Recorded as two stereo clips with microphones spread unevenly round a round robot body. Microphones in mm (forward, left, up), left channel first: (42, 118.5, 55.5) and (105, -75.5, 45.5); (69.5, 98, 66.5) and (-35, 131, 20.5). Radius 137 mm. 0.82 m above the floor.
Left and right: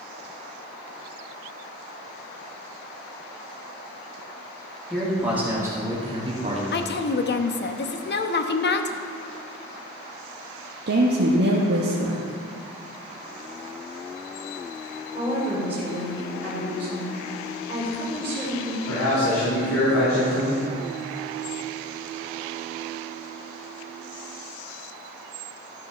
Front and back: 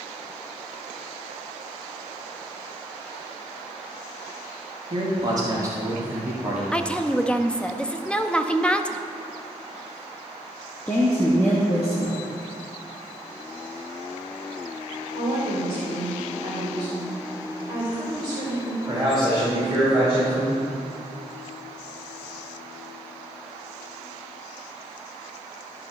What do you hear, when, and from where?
4.9 s a man speaking: 165° right, 1.9 m; by 6.6 s 130° right, 1.7 m
6.7 s a woman speaking: 75° left, 0.9 m
10.9 s a woman speaking: 110° right, 0.9 m
15.1 s a woman speaking: 145° right, 2.5 m
18.9 s a man speaking: 105° left, 4 m